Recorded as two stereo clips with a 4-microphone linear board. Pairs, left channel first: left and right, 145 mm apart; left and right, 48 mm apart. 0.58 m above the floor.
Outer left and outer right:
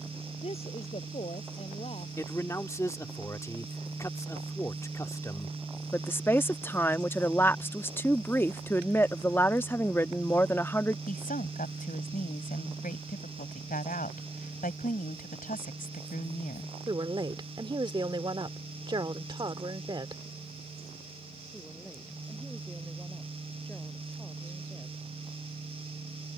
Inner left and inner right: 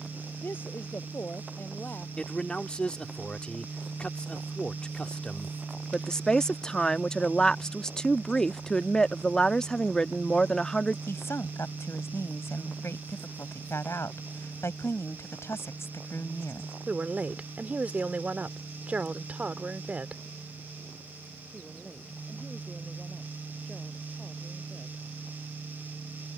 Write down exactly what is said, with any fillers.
This is the fourth and last. It renounces authority, cuts athwart custom. But the space of time which had elapsed was too brief to admit of the latter's having ridden more than a hundred. He sunk up to his knees and with great difficulty got out, by clinging to the tussocks that grew near. We were late, and he was the only one up. Gerald and Todd were in bed. We were late, and he was the only one up. Gerald and Todd were in bed.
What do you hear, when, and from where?
0.4 s a woman speaking: 40° left (ahead or behind)
2.2 s a man speaking: 20° left (ahead or behind)
5.9 s a woman speaking: 15° left (ahead or behind)
11.1 s a woman speaking: 65° left (ahead or behind)
16.9 s a woman speaking: 30° right (ahead or behind)
21.5 s a woman speaking: 10° left (ahead or behind)